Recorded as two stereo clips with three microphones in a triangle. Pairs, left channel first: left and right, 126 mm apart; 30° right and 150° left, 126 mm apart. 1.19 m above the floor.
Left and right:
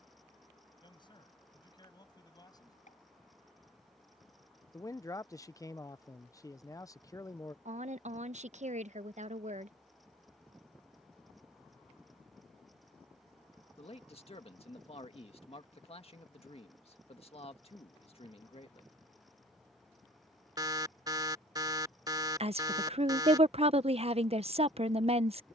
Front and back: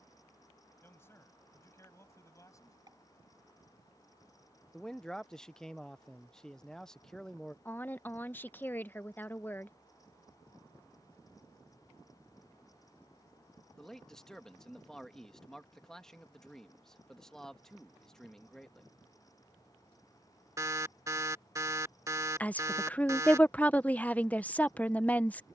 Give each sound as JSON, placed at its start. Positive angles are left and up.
{"t": 0.8, "sound": "a man speaking", "azimuth_deg": 40}
{"t": 2.9, "sound": "a pop", "azimuth_deg": 95}
{"t": 4.7, "sound": "a man speaking", "azimuth_deg": 50}
{"t": 7.7, "sound": "a woman speaking", "azimuth_deg": -105}
{"t": 13.8, "sound": "a man speaking", "azimuth_deg": 55}
{"t": 20.6, "sound": "an alarm", "azimuth_deg": -145}
{"t": 22.4, "sound": "a woman speaking", "azimuth_deg": -105}